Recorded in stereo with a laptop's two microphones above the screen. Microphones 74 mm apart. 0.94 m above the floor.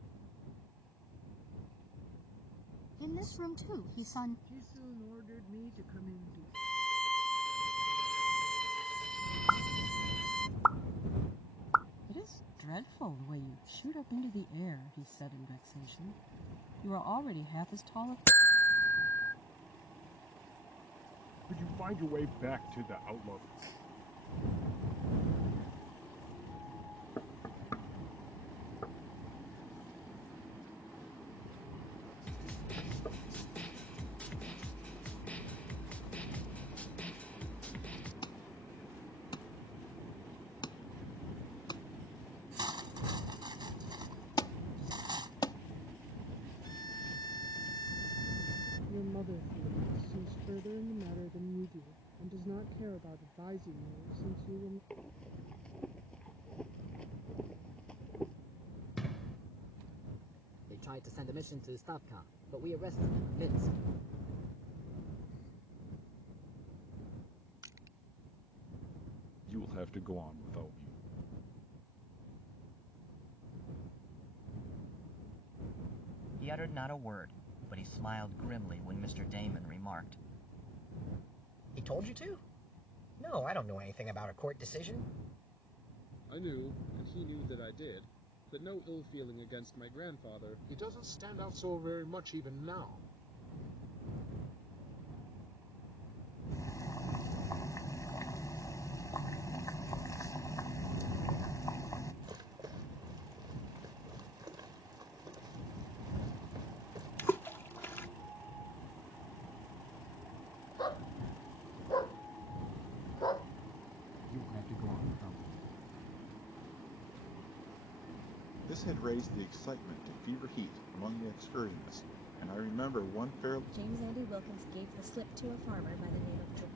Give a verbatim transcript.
In this room, too, he saw... He soon ordered me to come into... It is dreadful the way you shoot up into the air, he said in vexation. You are already half as tall as... Could you find your way back to the outlook? Your mother sees further in the matter than you do, and does not care about advising you, since you will... They tried to send a mission to Stavka, but we arrested them in Minsk. You will have to go on without me. He uttered not a word, but he smiled grimly when Mister Damon remarked, He told you to? No, I don't know anything about a court decision. I knew, and he knew that I did, but no ill feeling against my grandfather. He doesn't stand out so very much even now. This had raised the excitement to fever heat among the excursionists, and I remember one fairly... James Andy Wilkins gave the slip to a farmer by the name of George.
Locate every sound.
3.0 s a woman speaking: 60° left (ahead or behind); by 4.4 s 50° left (ahead or behind)
4.5 s a woman speaking: 30° right (ahead or behind)
6.5 s a violin: 10° left (ahead or behind)
9.5 s a pop: centre (ahead or behind)
12.1 s a woman speaking: 75° left (ahead or behind)
18.3 s a buzzer: 30° left (ahead or behind)
21.5 s a man speaking: 15° right (ahead or behind)
23.6 s a clap: 45° right (ahead or behind)
27.2 s knocking: 40° left (ahead or behind)
32.3 s a snare drum: 20° left (ahead or behind)
38.2 s an alarm: 85° left
42.6 s cutlery clinking: 85° right
44.4 s an alarm: 70° left (ahead or behind)
46.6 s a violin: 65° left (ahead or behind)
48.9 s a woman speaking: 65° right (ahead or behind)
54.9 s breathing: 15° left (ahead or behind)
59.0 s an explosion: 5° left (ahead or behind)
60.7 s a man speaking: 45° right (ahead or behind)
67.6 s crushing: 50° right (ahead or behind)
69.5 s a man speaking: 10° left (ahead or behind)
76.4 s a man speaking: 20° left (ahead or behind)
81.8 s a man speaking: 20° left (ahead or behind)
86.3 s a man speaking: 80° left
90.7 s a man speaking: 80° right
96.5 s boiling: 50° left (ahead or behind)
102.2 s a rattle: 75° right (ahead or behind)
107.2 s a splash: 30° left (ahead or behind)
110.8 s a dog barking: 70° left (ahead or behind)
114.3 s a man speaking: 10° left (ahead or behind)
118.7 s a man speaking: 65° left (ahead or behind)
123.7 s a woman speaking: 65° right (ahead or behind)